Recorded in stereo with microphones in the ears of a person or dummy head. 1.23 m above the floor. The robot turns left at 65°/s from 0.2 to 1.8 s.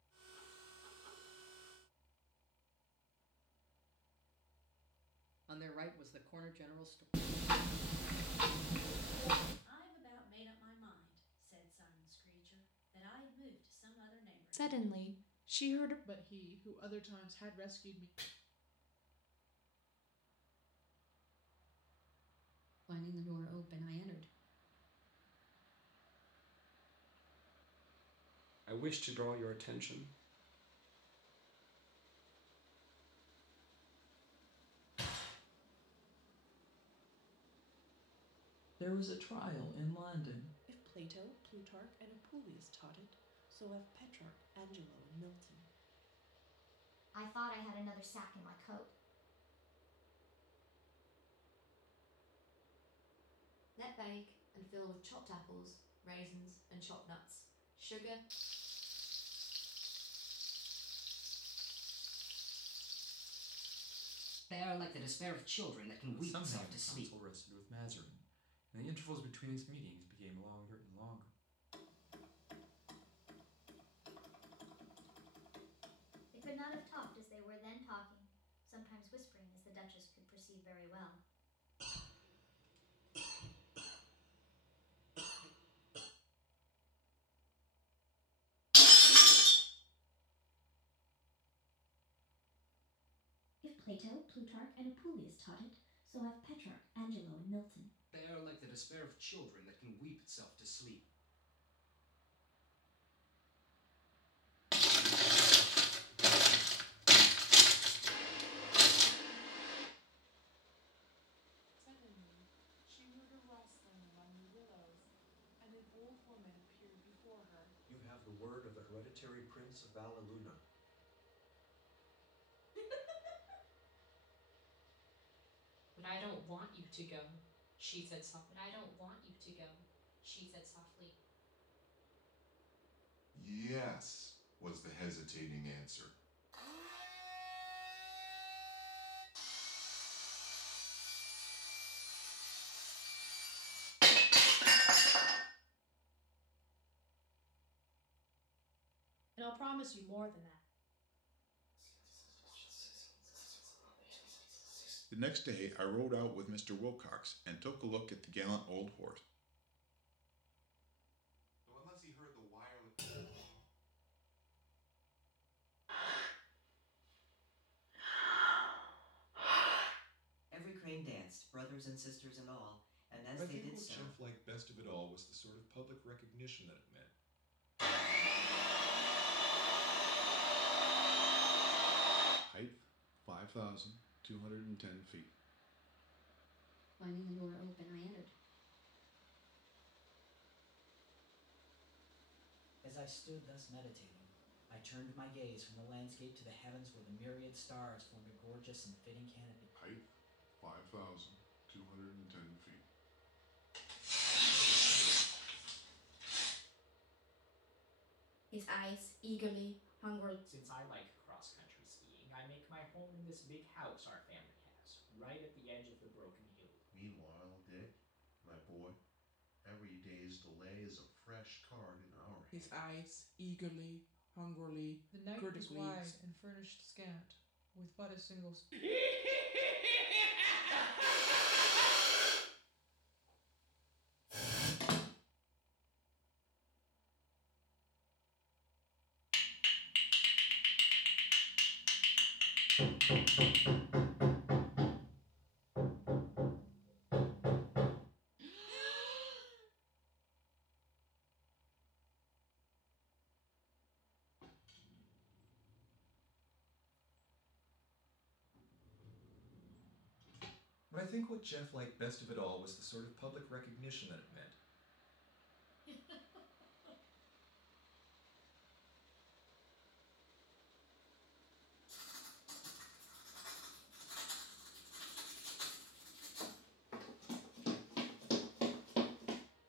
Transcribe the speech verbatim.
On their right was the corner general store. I've about made up my mind, said Simon Screecher, that I'd move to some other neighborhood. Suddenly, she heard... But he, who other times had rescued me... Finding the door open, I entered. I wish to draw your attention. There was a trial in London. If Plato, Plutarch, and Apuleius taught it, so have Petrarch, Angelo, and Milton. I thought I had another sack in my coat. Let bake and fill with chopped apples, raisins, and chopped nuts, sugar, they are like the despair of children that can weep itself to sleep. The council rested with Mazarin, and the intervals between its meetings became longer and longer. They could not have talked as they were then talking, sometimes whispering as the Duchess could perceive very well. If Plato, Plutarch, and Apuleius taught it, so have Petrarch, Angelo, and Milton. They are like the despair of children that can weep itself to sleep. Suddenly, she heard a rustling among the willows, and an old woman appeared before her. You have the word of the hereditary prince of Valleluna. But I don't want you to go, she said softly. But I don't want you to go, she said softly. Yes, was the hesitating answer. And I'll promise you more than that. The next day, I rode out with Mister Wilcox and took a look at the gallant old horse. So unless he heard the wireless... Every crane danced, brothers and sisters and all, and as but they did so... I think what Jeff liked best of it all was the sort of public recognition that it meant. Height, five thousand. two hundred ten feet. Finding the door open, I entered. As I stood thus meditating, I turned my gaze from the landscape to the heavens where the myriad stars formed a gorgeous and fitting canopy. Height, five thousand two hundred ten feet. His eyes eagerly hungered. Since I like cross-country skiing, I make my home in this big house our family has, right at the edge of the broken hill. Meanwhile, Dick, my boy, every day's delay is a fresh card in our hand. His eyes eagerly, hungrily, the night was wide and furnished scant, with but a single... But I think what Jeff liked best of it all was the sort of public recognition that it meant.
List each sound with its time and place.
5.5 s a man speaking: 50° right (ahead or behind), 0.7 m
7.1 s ticking: 15° right (ahead or behind), 0.8 m
9.6 s a woman speaking: 30° left (ahead or behind), 3.5 m
14.5 s a woman speaking: 60° left (ahead or behind), 0.6 m
16.1 s a woman speaking: 10° left (ahead or behind), 0.5 m
18.2 s chopping: 45° left (ahead or behind), 3.5 m
22.9 s a woman speaking: 55° right (ahead or behind), 1.0 m
28.7 s a man speaking: 55° right (ahead or behind), 0.7 m
35.0 s a gunshot: 20° left (ahead or behind), 2.5 m
38.8 s a woman speaking: 25° left (ahead or behind), 0.6 m
40.7 s a woman speaking: 65° right (ahead or behind), 0.8 m
47.1 s a woman speaking: 60° left (ahead or behind), 1.6 m
53.8 s a woman speaking: 55° left (ahead or behind), 1.4 m
58.3 s frying: 15° right (ahead or behind), 0.6 m
64.5 s a man speaking: centre (ahead or behind), 1.5 m
66.1 s a man speaking: 85° right, 0.9 m
71.7 s keys jangling: 25° left (ahead or behind), 1.0 m
76.3 s a woman speaking: 50° left (ahead or behind), 1.5 m
81.8 s a cough: 40° right (ahead or behind), 0.8 m
88.7 s breaking glass: 15° left (ahead or behind), 2.5 m
93.6 s a woman speaking: 65° left (ahead or behind), 1.2 m
98.1 s a man speaking: 45° left (ahead or behind), 1.5 m
104.7 s crumpling: 5° right (ahead or behind), 0.8 m
108.1 s a drawer: 30° left (ahead or behind), 1.0 m
111.8 s a woman speaking: 25° left (ahead or behind), 2.5 m
117.9 s a man speaking: 20° left (ahead or behind), 2 m
122.8 s a giggle: 20° left (ahead or behind), 3 m
126.0 s a woman speaking: 35° left (ahead or behind), 3 m
128.5 s a woman speaking: 45° left (ahead or behind), 3 m
133.3 s a man speaking: 50° left (ahead or behind), 1.5 m
136.5 s a blender: 20° right (ahead or behind), 0.6 m
139.3 s sawing: 45° left (ahead or behind), 1.0 m
144.0 s breaking glass: 20° right (ahead or behind), 0.6 m
149.4 s a woman speaking: 25° right (ahead or behind), 1.0 m
151.8 s whispering: 45° left (ahead or behind), 1.3 m
155.1 s a man speaking: 60° right (ahead or behind), 0.6 m
161.7 s a man speaking: 40° left (ahead or behind), 3 m
163.0 s a clunk: 25° left (ahead or behind), 0.8 m
165.9 s breathing: 40° right (ahead or behind), 0.9 m
170.5 s a man speaking: 25° left (ahead or behind), 2.5 m
173.3 s a man speaking: 50° right (ahead or behind), 1.1 m
177.8 s a blender: 20° left (ahead or behind), 2.0 m
182.5 s a man speaking: 25° right (ahead or behind), 0.5 m
187.0 s a woman speaking: 35° left (ahead or behind), 1.7 m
192.8 s a man speaking: 35° left (ahead or behind), 3.5 m
199.8 s a man speaking: 15° left (ahead or behind), 1.0 m
203.7 s tearing paper: 55° left (ahead or behind), 1.7 m
208.5 s a woman speaking: 40° left (ahead or behind), 1.4 m
210.4 s a man speaking: 20° left (ahead or behind), 3 m
216.9 s a man speaking: 35° left (ahead or behind), 3.5 m
222.5 s a woman speaking: 20° left (ahead or behind), 0.5 m
225.1 s a woman speaking: 20° right (ahead or behind), 1.0 m
228.7 s laughter: 30° right (ahead or behind), 0.7 m
231.0 s breathing: 40° left (ahead or behind), 3.5 m
234.8 s a door slam: 25° left (ahead or behind), 0.6 m
239.3 s a clap: 60° left (ahead or behind), 0.8 m
242.8 s hammering: 10° left (ahead or behind), 1.7 m
248.4 s a gasp: 45° right (ahead or behind), 0.6 m
254.4 s a drawer: 45° left (ahead or behind), 2.5 m
260.9 s a man speaking: 75° left (ahead or behind), 1.2 m
265.9 s a giggle: 20° left (ahead or behind), 1.4 m
271.9 s writing: 20° left (ahead or behind), 2.5 m
276.4 s running footsteps: 30° left (ahead or behind), 3 m; by 279.4 s 15° right (ahead or behind), 1.3 m